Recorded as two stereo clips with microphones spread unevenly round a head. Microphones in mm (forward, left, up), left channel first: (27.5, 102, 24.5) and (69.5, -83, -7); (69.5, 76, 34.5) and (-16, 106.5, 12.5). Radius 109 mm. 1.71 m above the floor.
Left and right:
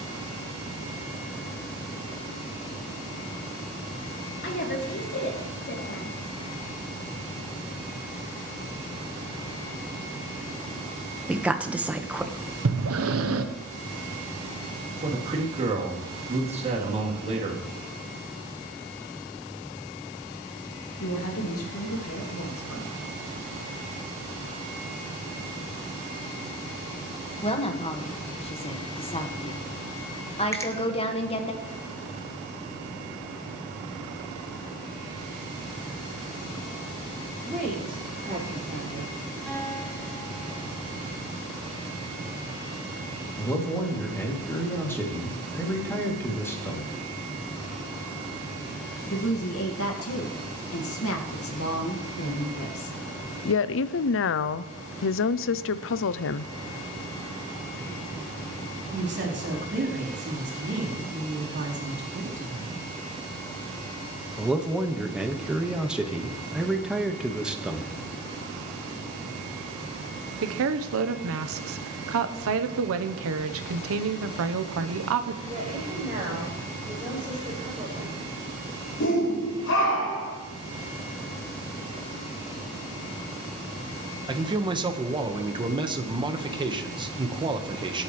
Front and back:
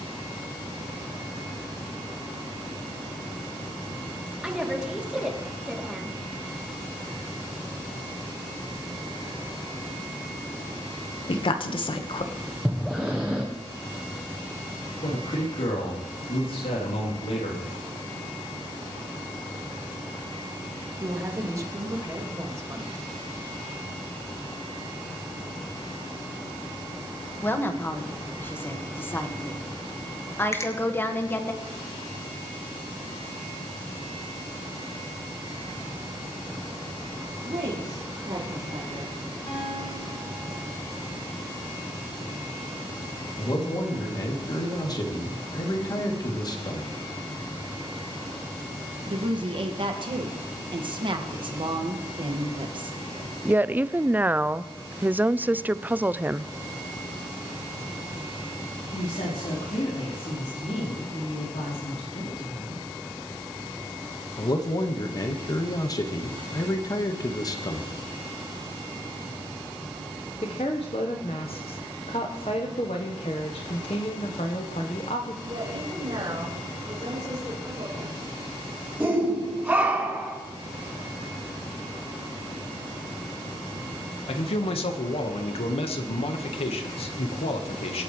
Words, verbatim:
I never tasted it, said Anne. We've got to decide quickly. What a pretty girl, Ruth said a moment later. You will have the newspaper prepared at once, honey. Well now, Polly, she said decidedly, I shall go down and get the... Wait, what What wonder and curiosity, I retired to this spot. The Woozy ate that too, and smacked his long, thin lips. Yet even now, his own sister puzzled him. You said so clearly, it seems to me, you were advising to give it to her. Full of wonder and curiosity, I retired to this spot. The carriage load of masks caught sight of the wedding carriage containing the bridal party opposite. Yeah, even now, his own sister puzzled him. Hoo-ha! I can feel myself wallowing into a mess of modifications and qualifications.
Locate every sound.
4.4 s a woman speaking: 80° left, 3 m
11.3 s a woman speaking: 5° left, 1.4 m
12.7 s breathing: 110° right, 0.9 m
15.0 s a man speaking: 20° right, 3.5 m
21.0 s a woman speaking: 105° left, 3 m
27.4 s a woman speaking: 45° left, 1.8 m
30.5 s a finger snap: 30° left, 1.7 m
37.4 s a woman speaking: 150° right, 5 m
39.5 s a guitar: 15° left, 6.5 m
43.4 s a man speaking: 25° left, 3 m
49.1 s a woman speaking: 135° left, 1.9 m
53.5 s a woman speaking: 85° left, 0.5 m
58.9 s a woman speaking: 50° right, 4 m
64.4 s a man speaking: 15° left, 1.5 m
70.4 s a woman speaking: 75° right, 1.0 m
75.4 s a woman speaking: 145° right, 6 m
79.0 s a shout: 90° left, 5 m
84.3 s a man speaking: 10° right, 1.5 m